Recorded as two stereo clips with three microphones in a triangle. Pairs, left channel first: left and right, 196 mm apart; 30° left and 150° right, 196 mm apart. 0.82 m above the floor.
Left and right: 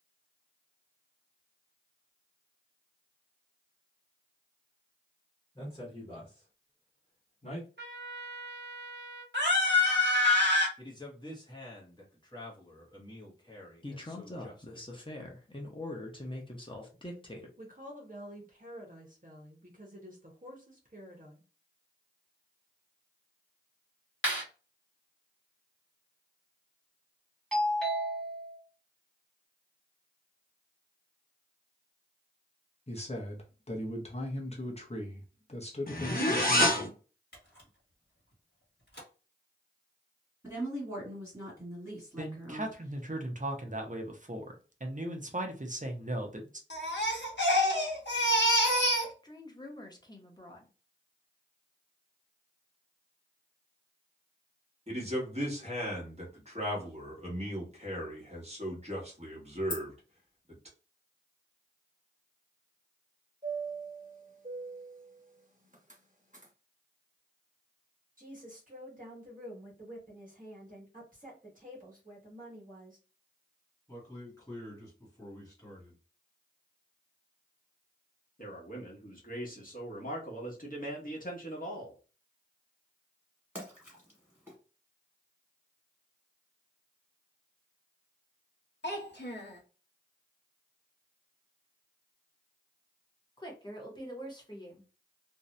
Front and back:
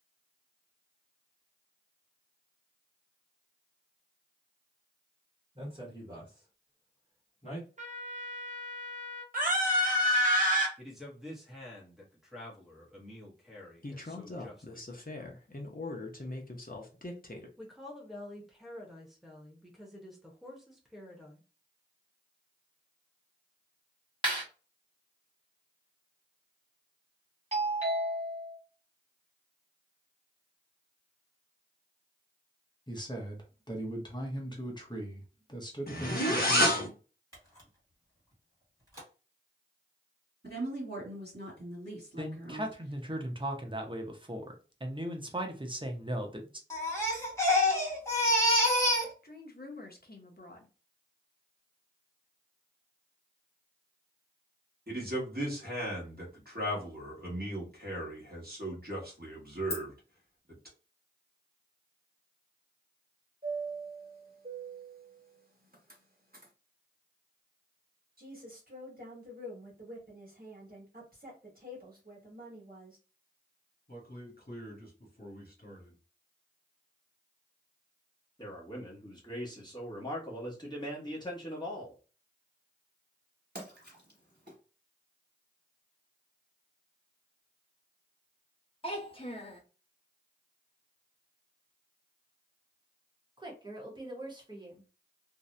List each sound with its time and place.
5.5 s a man speaking: 160° left, 1.0 m; by 7.7 s 55° left, 0.9 m
7.8 s a trumpet: 100° right, 0.7 m
9.3 s a scream: 105° right, 1.2 m
10.8 s a man speaking: 125° left, 0.9 m
13.8 s a man speaking: 40° left, 0.5 m
17.6 s a woman speaking: 60° right, 0.6 m
24.2 s a clap: 95° left, 1.2 m
27.5 s a doorbell: straight behind, 1.7 m
32.9 s a man speaking: 75° left, 0.7 m
35.9 s a zipper: 60° left, 0.7 m
37.3 s a camera shutter: 100° left, 1.5 m
40.4 s a woman speaking: 160° right, 1.8 m
42.2 s a man speaking: 100° right, 0.5 m
46.7 s a baby crying: 105° left, 0.7 m
49.2 s a woman speaking: 30° left, 0.6 m
54.9 s a man speaking: 140° right, 1.1 m
59.7 s keys jangling: 55° left, 0.7 m
63.4 s a chime: 125° right, 0.6 m
68.2 s a woman speaking: 125° right, 1.2 m
73.9 s a man speaking: 25° left, 1.5 m
78.4 s a man speaking: 90° left, 1.0 m
83.5 s a splash: 170° right, 1.4 m
88.8 s a child speaking: 85° left, 0.7 m
93.4 s a woman speaking: 150° left, 0.9 m